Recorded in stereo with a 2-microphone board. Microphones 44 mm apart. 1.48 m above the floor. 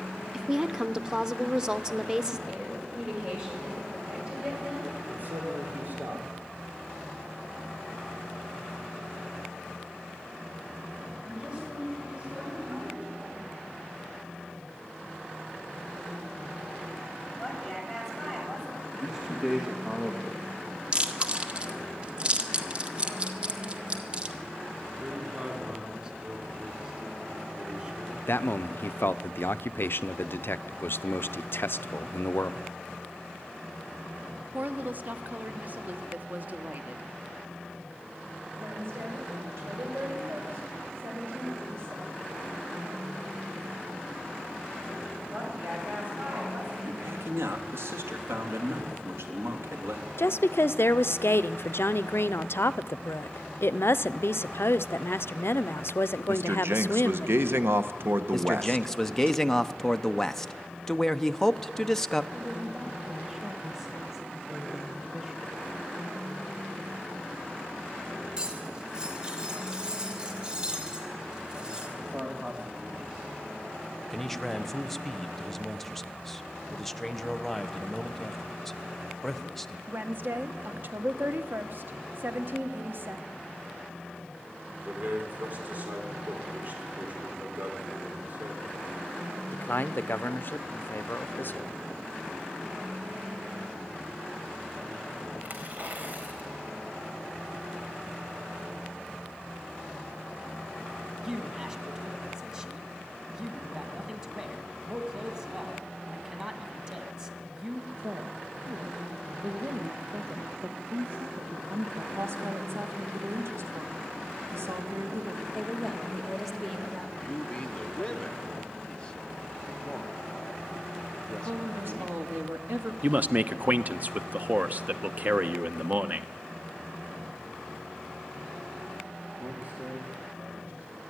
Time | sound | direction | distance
0.3 | a woman speaking | 20° right (ahead or behind) | 1.0 m
2.5 | a woman speaking | 20° right (ahead or behind) | 8 m
5.1 | a man speaking | 50° right (ahead or behind) | 4.5 m
11.2 | a woman speaking | 30° right (ahead or behind) | 9 m
17.4 | a woman speaking | centre (ahead or behind) | 8.5 m
18.9 | a man speaking | 10° right (ahead or behind) | 1.9 m
20.9 | chewing | 25° right (ahead or behind) | 1.7 m
25.0 | a man speaking | 25° right (ahead or behind) | 4 m
28.3 | a man speaking | 60° left (ahead or behind) | 0.6 m
34.5 | a woman speaking | 45° right (ahead or behind) | 1.2 m
38.5 | a woman speaking | 65° right (ahead or behind) | 5 m
45.3 | a woman speaking | 40° right (ahead or behind) | 9 m
46.8 | a man speaking | 75° right (ahead or behind) | 3 m
50.2 | a woman speaking | 70° left (ahead or behind) | 0.6 m
56.3 | a man speaking | 70° right (ahead or behind) | 1.2 m
58.3 | a man speaking | 10° left (ahead or behind) | 0.8 m
62.3 | a woman speaking | 10° right (ahead or behind) | 1.4 m
68.4 | cutlery clinking | 20° right (ahead or behind) | 3 m
72.0 | a man speaking | 20° right (ahead or behind) | 3 m
74.1 | a man speaking | 5° left (ahead or behind) | 0.9 m
79.9 | a woman speaking | 55° right (ahead or behind) | 1.5 m
84.8 | a man speaking | 40° right (ahead or behind) | 5 m
89.5 | a man speaking | 50° left (ahead or behind) | 0.8 m
95.4 | tearing paper | 40° right (ahead or behind) | 4 m
101.2 | a man speaking | 20° right (ahead or behind) | 2 m
108.0 | a woman speaking | 60° right (ahead or behind) | 1.3 m
112.1 | a woman speaking | 85° right | 2.5 m
115.5 | a woman speaking | 5° left (ahead or behind) | 2.5 m
117.2 | a man speaking | 25° left (ahead or behind) | 1.1 m
121.4 | a woman speaking | 60° right (ahead or behind) | 2 m
123.0 | a man speaking | 40° right (ahead or behind) | 0.8 m
129.4 | a man speaking | 45° right (ahead or behind) | 2.5 m